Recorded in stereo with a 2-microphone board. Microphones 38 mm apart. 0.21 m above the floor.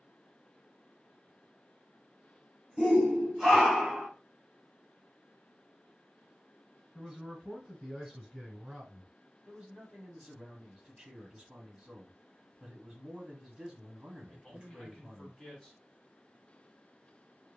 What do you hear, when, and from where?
2.8 s a shout: 15° left (ahead or behind), 1.7 m; by 4.1 s 25° right (ahead or behind), 1.9 m
7.0 s a man speaking: 10° right (ahead or behind), 1.1 m
9.4 s a man speaking: 25° right (ahead or behind), 1.1 m
14.3 s a man speaking: 20° left (ahead or behind), 1.6 m